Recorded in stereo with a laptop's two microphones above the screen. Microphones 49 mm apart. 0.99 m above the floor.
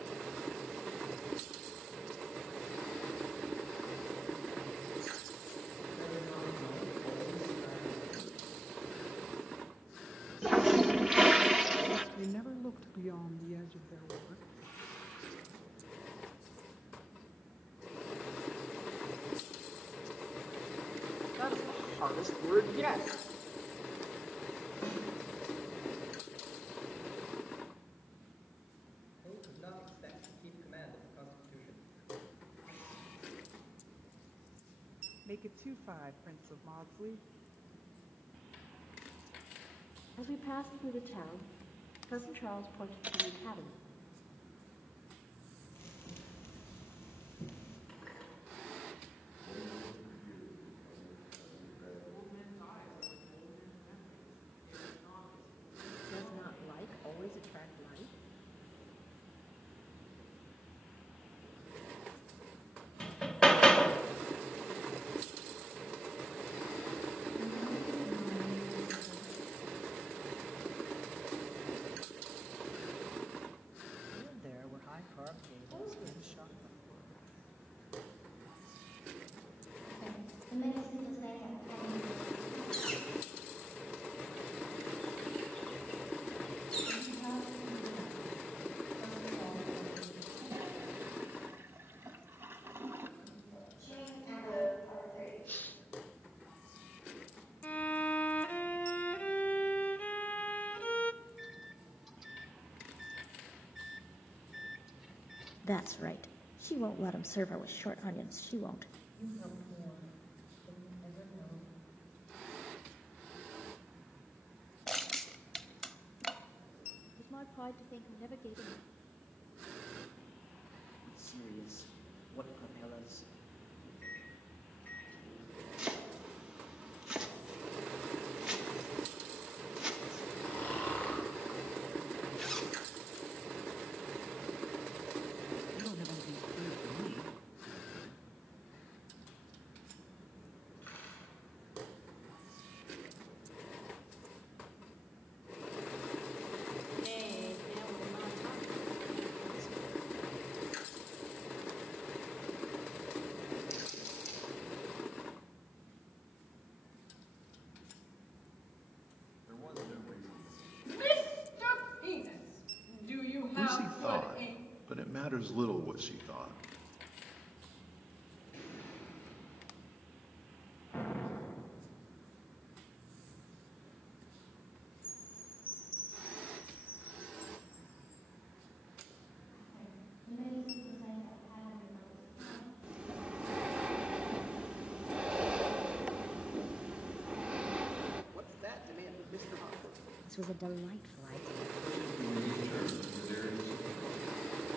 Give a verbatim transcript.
They never looked beyond the edge of their work. That is the hardest word yet. Who does not expect to keep command of the Constitution? Make it two five, Prince of Maudsley. As we passed through the town, Cousin Charles pointed to the academy. Does not like always attract light? Carb tables and shop. Okay, the medicine is like that. That's right. She won't let him serve her with short onions. She won't. You help him. Can you ever know? It's my pride to think I never gave him up. It's serious. What Capellas? You don't have anything to fear from me, cried Peter. Nay, now will not talk to us like that in this way. There was no reason to hate. Mister Penis, do you have Lucy good thought, aim? But it matters little what she thought. What's that? Demanded Mister Hopper. This was a delightful idea. Especially for the neat term, because Eric was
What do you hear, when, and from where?
6.0 s a woman speaking: 80° left, 5 m
10.4 s a toilet flushing: 5° right (ahead or behind), 0.6 m
12.2 s a woman speaking: 30° left (ahead or behind), 0.7 m
14.5 s crushing: 90° left, 7 m
21.4 s a woman speaking: 5° right (ahead or behind), 2.5 m
24.8 s a snare drum: 75° left (ahead or behind), 4 m
29.2 s a man speaking: 45° left (ahead or behind), 4 m
32.7 s an explosion: 50° left (ahead or behind), 4.5 m
35.2 s a woman speaking: 55° right (ahead or behind), 0.6 m
40.2 s a woman speaking: 45° left (ahead or behind), 1.9 m
43.0 s a camera shutter: 30° right (ahead or behind), 1.3 m
45.8 s a thud: 60° left (ahead or behind), 5.5 m
47.9 s a running tap: 15° left (ahead or behind), 7.5 m
49.4 s a man speaking: 75° left (ahead or behind), 7 m
52.1 s a woman speaking: 75° left (ahead or behind), 7 m
56.1 s a woman speaking: 60° left (ahead or behind), 1.4 m
63.0 s hammering: 20° left (ahead or behind), 0.7 m
67.3 s a woman speaking: 55° left (ahead or behind), 9.5 m
74.2 s a man speaking: 15° right (ahead or behind), 0.9 m
75.7 s a woman speaking: 40° left (ahead or behind), 3.5 m
79.8 s a woman speaking: 80° left, 7 m
82.7 s a bird: 15° left (ahead or behind), 5 m
86.9 s a woman speaking: 75° left (ahead or behind), 8 m
90.3 s a toilet flushing: 60° right (ahead or behind), 1.3 m
93.2 s chewing: 85° left, 9 m
95.5 s a hiss: 40° left (ahead or behind), 0.5 m
97.6 s a violin: 35° left (ahead or behind), 0.7 m
101.2 s a microwave: 5° right (ahead or behind), 2.0 m
105.6 s a woman speaking: 70° left (ahead or behind), 0.5 m
109.1 s a woman speaking: 55° left (ahead or behind), 4.5 m
114.9 s crushing: 10° left (ahead or behind), 0.8 m
117.2 s a woman speaking: 55° left (ahead or behind), 1.4 m
121.0 s a man speaking: 70° left (ahead or behind), 2 m
124.0 s a microwave: 35° left (ahead or behind), 2.5 m
125.8 s chopping: 20° right (ahead or behind), 2.5 m
130.4 s snoring: 40° left (ahead or behind), 4 m
132.4 s a zipper: 15° left (ahead or behind), 1.6 m
135.8 s a man speaking: 10° left (ahead or behind), 0.8 m
140.8 s cutlery clinking: 60° left (ahead or behind), 6.5 m
147.0 s a woman speaking: 10° left (ahead or behind), 3 m
153.7 s scissors: 75° left (ahead or behind), 9.5 m
159.5 s a man speaking: 5° right (ahead or behind), 5 m
160.9 s a shout: 60° left (ahead or behind), 2.5 m
163.6 s a man speaking: 25° right (ahead or behind), 1.4 m
168.5 s an explosion: 50° left (ahead or behind), 7 m
170.9 s an explosion: 50° left (ahead or behind), 1.3 m
175.0 s a chime: 45° left (ahead or behind), 6 m
179.5 s a woman speaking: 80° left, 8 m
182.8 s breathing: 25° right (ahead or behind), 0.6 m
188.3 s a man speaking: 40° right (ahead or behind), 2.5 m
190.2 s a woman speaking: 15° left (ahead or behind), 0.6 m
191.8 s a man speaking: 80° left, 7.5 m